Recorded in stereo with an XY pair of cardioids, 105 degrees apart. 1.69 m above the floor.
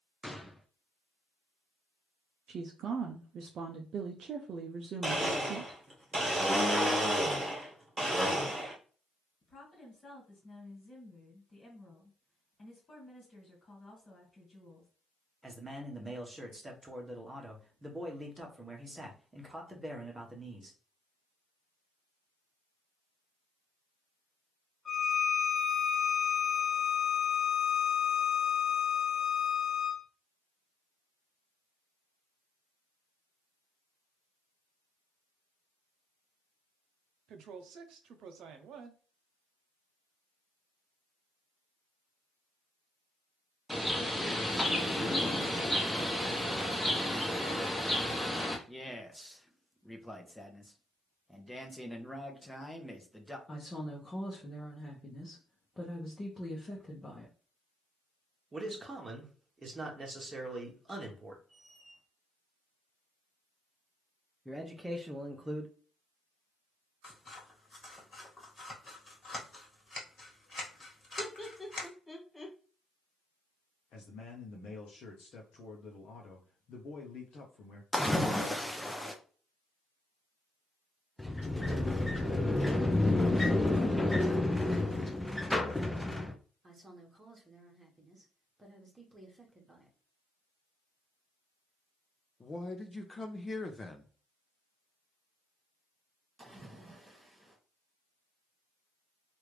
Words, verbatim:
She's gone, responded Billy cheerfully, resuming his seat. The prophet himself is known as Zimrud, the Emerald, and his four ministers are called also after jewels. As the man in the mail shirt stepped toward little Otto, the boy leaped up from where he sat and caught the Baron about the knees. Control six to Procyon one. Yes, replied Sadness. And dancing in ragtime is the du- I saw no cause for their unhappiness, but I was deeply affected by it. What is common is not necessarily unimportant. Your education will include As the man in the mail shirt stepped toward little Otto, the boy leaped up from where... I saw no cause for their unhappiness, but I was deeply affected by it. Why did you come here, then?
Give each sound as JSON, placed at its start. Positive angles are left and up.
{"t": 0.2, "sound": "a gunshot", "azimuth_deg": 0, "distance_m": 0.6}
{"t": 2.5, "sound": "a woman speaking", "azimuth_deg": -55, "distance_m": 0.5}
{"t": 5.0, "sound": "a blender", "azimuth_deg": -25, "distance_m": 1.6}
{"t": 9.4, "sound": "a woman speaking", "azimuth_deg": 30, "distance_m": 2.0}
{"t": 15.4, "sound": "a man speaking", "azimuth_deg": -20, "distance_m": 1.2}
{"t": 24.9, "sound": "a violin", "azimuth_deg": 25, "distance_m": 1.4}
{"t": 37.3, "sound": "a woman speaking", "azimuth_deg": -70, "distance_m": 0.6}
{"t": 43.7, "sound": "a bird", "azimuth_deg": 10, "distance_m": 1.2}
{"t": 48.7, "sound": "a man speaking", "azimuth_deg": 5, "distance_m": 0.9}
{"t": 53.5, "sound": "a woman speaking", "azimuth_deg": 25, "distance_m": 1.0}
{"t": 58.5, "sound": "a man speaking", "azimuth_deg": -30, "distance_m": 1.2}
{"t": 61.5, "sound": "a squeak", "azimuth_deg": -20, "distance_m": 1.7}
{"t": 64.5, "sound": "a man speaking", "azimuth_deg": -15, "distance_m": 0.6}
{"t": 67.0, "sound": "scissors", "azimuth_deg": 30, "distance_m": 1.6}
{"t": 71.2, "sound": "laughter", "azimuth_deg": 15, "distance_m": 0.9}
{"t": 73.9, "sound": "a man speaking", "azimuth_deg": 55, "distance_m": 0.7}
{"t": 77.9, "sound": "a splash", "azimuth_deg": 15, "distance_m": 0.7}
{"t": 81.2, "sound": "a sliding door", "azimuth_deg": 15, "distance_m": 0.5}
{"t": 86.6, "sound": "a woman speaking", "azimuth_deg": -25, "distance_m": 1.3}
{"t": 92.4, "sound": "a man speaking", "azimuth_deg": 25, "distance_m": 0.8}
{"t": 96.4, "sound": "a splash", "azimuth_deg": -35, "distance_m": 1.9}